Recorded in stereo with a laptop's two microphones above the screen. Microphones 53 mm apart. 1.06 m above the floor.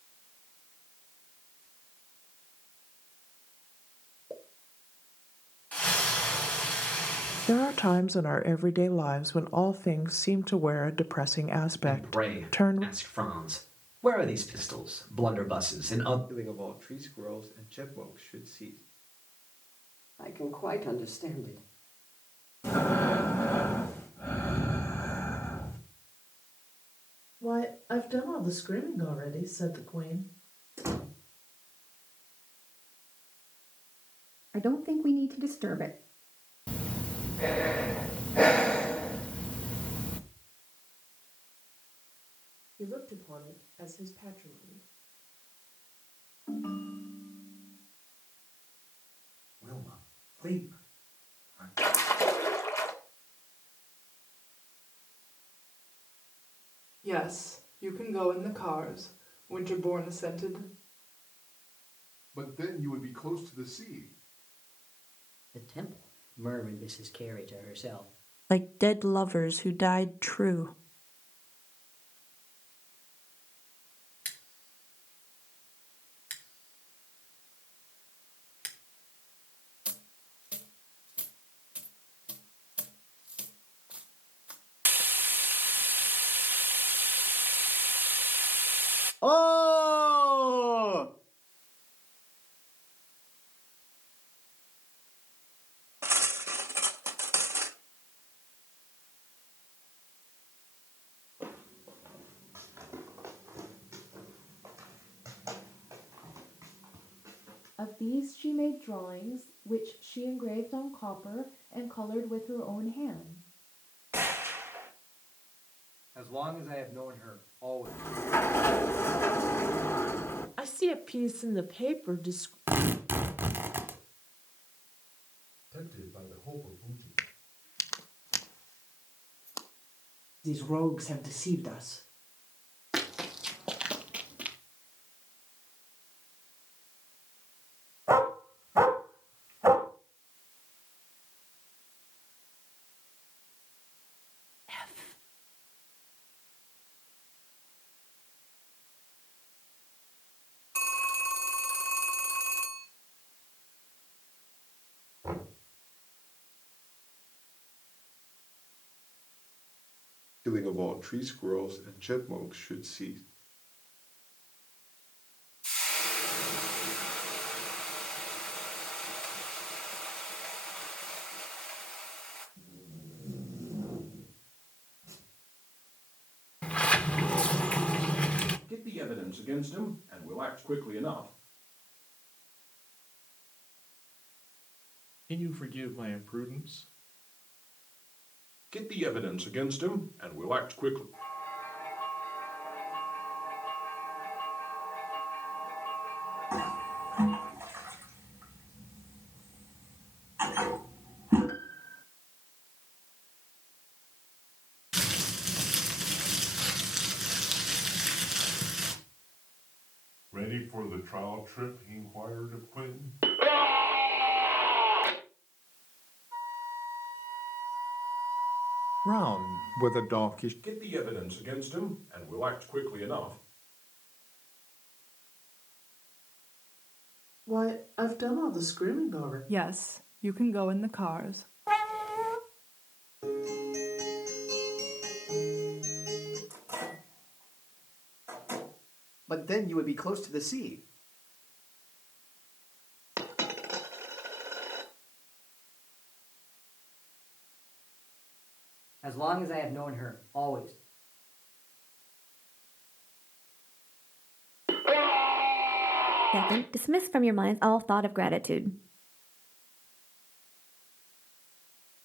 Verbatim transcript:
There are times in our everyday lives when all things seem to wear a depressing aspect. Brave, Turn asked Franz. Where are these pistols, blunderbusses, and other... Feeling of all tree squirrels and chipmunks should cease. I can quite understand it. Why, I've done all the screaming already, said the Queen. I don't think we need to disturb it. He looked upon it as his patrimony. Wilma, sleep. Yes, you can go in the cars, Winterbourne assented. But then you would be close to the sea. The temple, murmured Missus Carey to herself. Like dead lovers who died true. Oh! Of these she made drawings, which she engraved on copper and colored with her own hand. As long as I have known her, always. I see a piece in the paper describing. Tempted by the hope of booty. These rogues have deceived us. Killing of all tree squirrels and chipmunks should cease. Get the evidence against him, and we'll act quickly enough. Can you forgive my imprudence? Get the evidence against him, and we'll act quickly. Ready for the trial trip? He inquired of Quentin. Round with a donkey. Get the evidence against him, and we'll act quickly enough. Why, I've done all the screaming already. Yes, you can go in the cars. But then you would be close to the sea. As long as I have known her, always. Second, dismiss from your minds all thought of gratitude.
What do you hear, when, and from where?
4.3 s a pop: 15° right (ahead or behind), 1.2 m
5.7 s a splash: 30° left (ahead or behind), 2.5 m
7.5 s a woman speaking: 55° left (ahead or behind), 0.6 m
11.8 s a man speaking: 20° right (ahead or behind), 2.5 m
16.3 s a man speaking: 20° right (ahead or behind), 2.5 m
20.2 s a man speaking: 80° left, 3.5 m
22.6 s breathing: 55° left (ahead or behind), 2.5 m
27.4 s a woman speaking: 65° left (ahead or behind), 3.5 m
30.8 s a door slam: 55° right (ahead or behind), 6 m
34.5 s a woman speaking: 65° right (ahead or behind), 1.1 m
36.7 s breathing: 25° left (ahead or behind), 0.9 m
42.8 s a woman speaking: 85° right, 4.5 m
46.5 s a ringtone: 90° left, 2.5 m
49.6 s a man speaking: 55° right (ahead or behind), 5 m
51.8 s a splash: 70° left (ahead or behind), 1.7 m
57.0 s a woman speaking: 5° left (ahead or behind), 3 m
62.3 s a man speaking: 5° left (ahead or behind), 2.5 m
65.5 s a man speaking: 5° right (ahead or behind), 2.5 m
68.5 s a woman speaking: 50° left (ahead or behind), 0.6 m
74.2 s scissors: 30° left (ahead or behind), 1.9 m
79.8 s a dropped coin: 25° right (ahead or behind), 1.0 m
84.8 s frying: 40° right (ahead or behind), 0.6 m
89.2 s a shout: 30° left (ahead or behind), 0.8 m
96.0 s cutlery clinking: 55° right (ahead or behind), 0.7 m
101.4 s footsteps: 40° right (ahead or behind), 1.4 m; by 107.7 s 75° right (ahead or behind), 4.5 m
107.8 s a woman speaking: 80° left, 1.4 m
114.1 s a gunshot: 50° right (ahead or behind), 2 m
116.2 s a man speaking: 25° right (ahead or behind), 2 m
117.8 s a sliding door: 55° left (ahead or behind), 1.2 m
120.6 s a woman speaking: 10° right (ahead or behind), 1.0 m
122.7 s tearing paper: 45° right (ahead or behind), 1.2 m
125.7 s a man speaking: 75° right (ahead or behind), 5.5 m
127.2 s a crack: 70° left (ahead or behind), 0.8 m
130.4 s a woman speaking: 5° right (ahead or behind), 1.6 m
132.9 s running footsteps: 5° right (ahead or behind), 2.5 m; by 134.6 s 30° right (ahead or behind), 1.2 m
138.1 s a dog barking: 70° right (ahead or behind), 2 m
144.7 s whispering: 15° left (ahead or behind), 0.7 m
150.8 s a phone ringing: 55° left (ahead or behind), 1.6 m
155.2 s knocking: 75° right (ahead or behind), 3 m
160.4 s a man speaking: 10° right (ahead or behind), 2 m
165.6 s frying: 20° left (ahead or behind), 2 m
172.6 s tape being pulled: 80° right, 5 m
176.6 s a sliding door: 25° left (ahead or behind), 0.8 m
178.7 s a man speaking: 50° right (ahead or behind), 2.5 m
185.3 s a man speaking: 25° left (ahead or behind), 1.7 m
188.7 s a man speaking: 20° right (ahead or behind), 2 m
191.1 s a bell: 50° left (ahead or behind), 2 m
196.5 s a toilet flushing: 50° right (ahead or behind), 6.5 m
201.5 s a piano: 85° left, 1.1 m
204.9 s crumpling: 5° right (ahead or behind), 2 m
210.3 s a man speaking: 65° right (ahead or behind), 6 m
213.2 s a scream: 50° right (ahead or behind), 2.5 m
216.3 s a flute: 85° right, 2.5 m
219.1 s a man speaking: 50° left (ahead or behind), 0.7 m
220.6 s a man speaking: 45° right (ahead or behind), 5 m
227.5 s a woman speaking: 75° right (ahead or behind), 3 m
229.5 s a woman speaking: 40° right (ahead or behind), 0.6 m
231.7 s a cat meowing: 5° left (ahead or behind), 1.1 m
233.2 s a guitar: 70° right (ahead or behind), 3.5 m
236.5 s a microwave: 50° right (ahead or behind), 5.5 m
239.3 s a man speaking: 70° left (ahead or behind), 1.7 m
243.2 s a dropped coin: 60° right (ahead or behind), 1.6 m
249.0 s a man speaking: 45° left (ahead or behind), 2.5 m
254.7 s a scream: 70° right (ahead or behind), 2.5 m
256.3 s a woman speaking: 35° right (ahead or behind), 0.6 m